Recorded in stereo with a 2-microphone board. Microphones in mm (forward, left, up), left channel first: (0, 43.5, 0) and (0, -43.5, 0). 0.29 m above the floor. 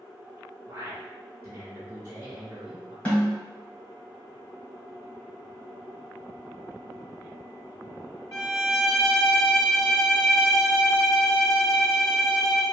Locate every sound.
0.7 s a man speaking: 20° right (ahead or behind), 1.4 m
3.0 s a snare drum: 15° left (ahead or behind), 1.7 m
8.3 s a violin: 30° left (ahead or behind), 1.0 m